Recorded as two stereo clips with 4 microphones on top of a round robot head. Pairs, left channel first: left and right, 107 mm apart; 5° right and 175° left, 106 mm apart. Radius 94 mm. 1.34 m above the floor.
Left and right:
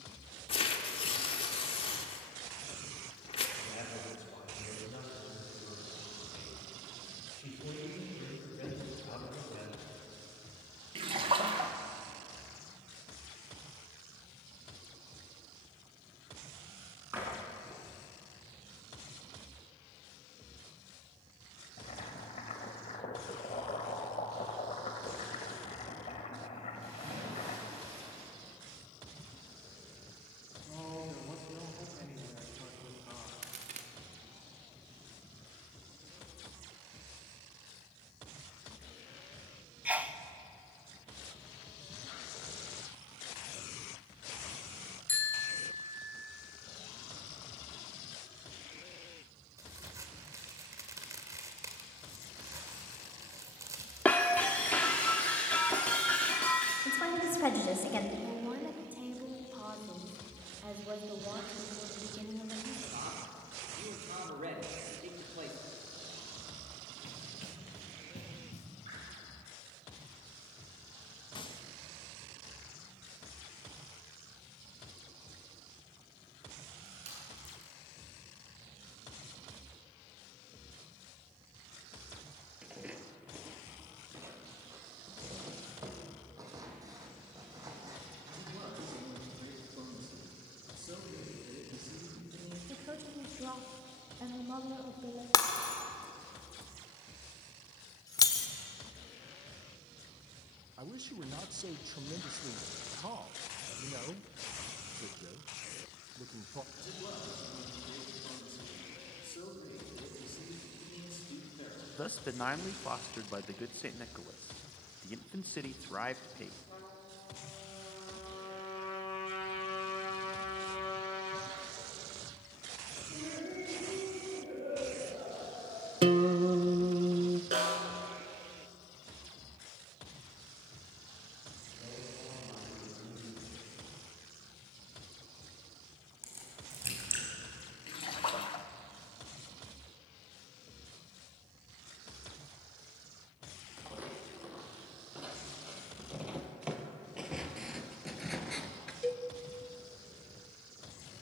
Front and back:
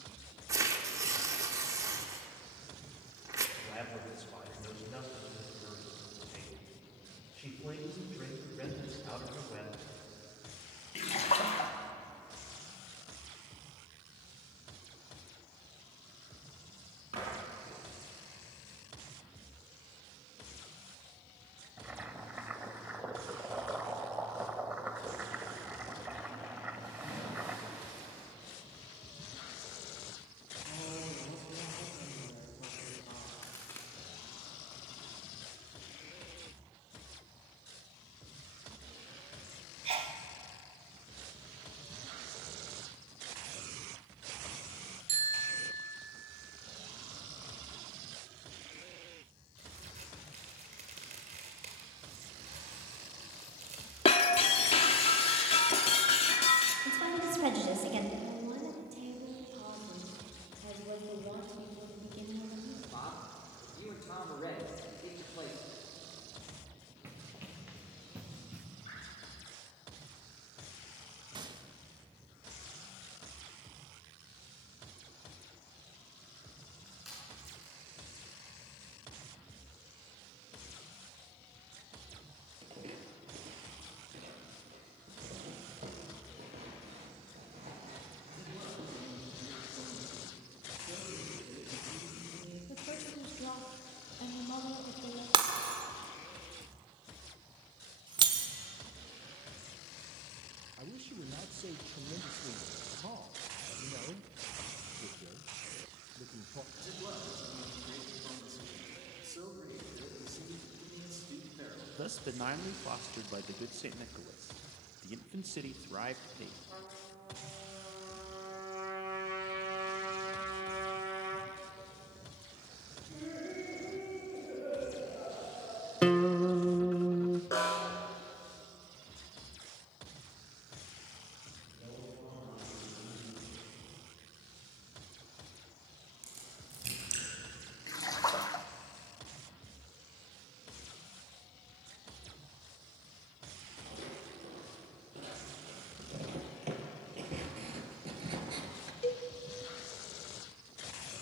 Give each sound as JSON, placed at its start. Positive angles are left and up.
{"t": 0.5, "sound": "tearing paper", "azimuth_deg": 120, "distance_m": 1.9}
{"t": 3.6, "sound": "a man speaking", "azimuth_deg": 75, "distance_m": 7.5}
{"t": 8.6, "sound": "knocking", "azimuth_deg": 0, "distance_m": 3.0}
{"t": 10.9, "sound": "a splash", "azimuth_deg": -40, "distance_m": 1.0}
{"t": 17.1, "sound": "a door slam", "azimuth_deg": -160, "distance_m": 9.0}
{"t": 21.8, "sound": "boiling", "azimuth_deg": 100, "distance_m": 1.9}
{"t": 26.8, "sound": "a splash", "azimuth_deg": -110, "distance_m": 10.0}
{"t": 30.6, "sound": "a man speaking", "azimuth_deg": 0, "distance_m": 2.5}
{"t": 33.4, "sound": "a crack", "azimuth_deg": -80, "distance_m": 1.2}
{"t": 39.9, "sound": "a sneeze", "azimuth_deg": -165, "distance_m": 1.2}
{"t": 45.1, "sound": "a bicycle bell", "azimuth_deg": 160, "distance_m": 5.0}
{"t": 49.6, "sound": "a crack", "azimuth_deg": -150, "distance_m": 2.0}
{"t": 54.0, "sound": "breaking glass", "azimuth_deg": 10, "distance_m": 1.3}
{"t": 56.9, "sound": "a woman speaking", "azimuth_deg": 160, "distance_m": 3.0}
{"t": 58.1, "sound": "a woman speaking", "azimuth_deg": -165, "distance_m": 3.0}
{"t": 62.9, "sound": "a man speaking", "azimuth_deg": -70, "distance_m": 3.0}
{"t": 67.0, "sound": "running footsteps", "azimuth_deg": 110, "distance_m": 7.0}
{"t": 68.8, "sound": "dripping", "azimuth_deg": -50, "distance_m": 9.5}
{"t": 71.3, "sound": "a gunshot", "azimuth_deg": 130, "distance_m": 1.2}
{"t": 76.8, "sound": "crushing", "azimuth_deg": -100, "distance_m": 8.0}
{"t": 82.6, "sound": "footsteps", "azimuth_deg": -165, "distance_m": 1.5}
{"t": 88.3, "sound": "a man speaking", "azimuth_deg": -135, "distance_m": 3.0}
{"t": 92.7, "sound": "a woman speaking", "azimuth_deg": -20, "distance_m": 1.6}
{"t": 95.3, "sound": "breaking glass", "azimuth_deg": 140, "distance_m": 1.7}
{"t": 100.8, "sound": "a man speaking", "azimuth_deg": -140, "distance_m": 0.8}
{"t": 106.7, "sound": "a man speaking", "azimuth_deg": 120, "distance_m": 4.0}
{"t": 112.0, "sound": "a man speaking", "azimuth_deg": 165, "distance_m": 0.8}
{"t": 116.7, "sound": "a trumpet", "azimuth_deg": 125, "distance_m": 4.5}
{"t": 123.1, "sound": "laughter", "azimuth_deg": -110, "distance_m": 6.0}
{"t": 126.0, "sound": "a guitar", "azimuth_deg": -85, "distance_m": 0.5}
{"t": 127.5, "sound": "a snare drum", "azimuth_deg": -75, "distance_m": 3.0}
{"t": 131.8, "sound": "a man speaking", "azimuth_deg": -140, "distance_m": 9.5}
{"t": 136.2, "sound": "a crack", "azimuth_deg": -160, "distance_m": 6.0}
{"t": 137.9, "sound": "a splash", "azimuth_deg": 50, "distance_m": 0.8}
{"t": 143.8, "sound": "footsteps", "azimuth_deg": -165, "distance_m": 4.0}
{"t": 149.0, "sound": "a cowbell", "azimuth_deg": -5, "distance_m": 1.4}